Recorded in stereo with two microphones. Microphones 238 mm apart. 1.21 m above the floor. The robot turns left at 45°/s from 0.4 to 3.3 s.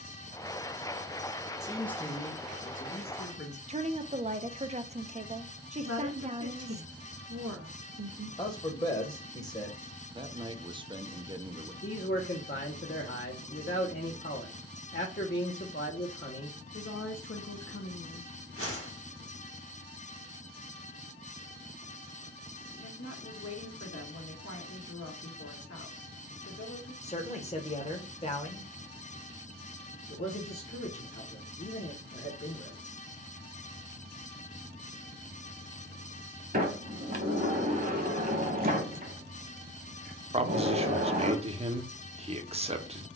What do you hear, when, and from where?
1.6 s a man speaking: 175° right, 0.8 m; by 3.6 s 110° left, 0.8 m
3.7 s a woman speaking: 30° right (ahead or behind), 0.5 m
5.8 s a woman speaking: 80° right, 0.8 m
8.4 s a man speaking: 25° left (ahead or behind), 1.0 m
10.1 s a man speaking: 20° right (ahead or behind), 0.6 m
11.8 s a man speaking: 45° left (ahead or behind), 0.8 m
16.7 s a woman speaking: 60° left (ahead or behind), 0.6 m
18.6 s a whoosh: 65° left (ahead or behind), 1.3 m
22.8 s a woman speaking: 80° left, 1.5 m
27.0 s a man speaking: 25° left (ahead or behind), 1.0 m
30.1 s a man speaking: 65° left (ahead or behind), 1.1 m
36.5 s a sliding door: 35° right (ahead or behind), 1.0 m
40.3 s a man speaking: 25° right (ahead or behind), 0.6 m